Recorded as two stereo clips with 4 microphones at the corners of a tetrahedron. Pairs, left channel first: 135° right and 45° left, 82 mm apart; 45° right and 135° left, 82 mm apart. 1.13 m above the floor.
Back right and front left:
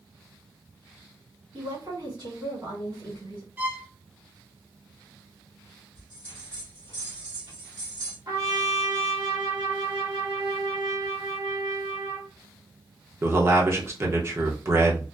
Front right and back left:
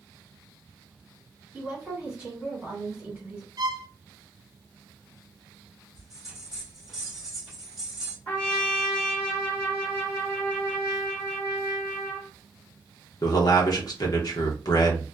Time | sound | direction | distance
1.5 | a woman speaking | 60° left | 2 m
3.6 | a violin | 110° left | 0.6 m
6.0 | a bell | 50° left | 1.8 m
8.3 | a trumpet | 30° left | 1.7 m
13.2 | a man speaking | 10° right | 0.8 m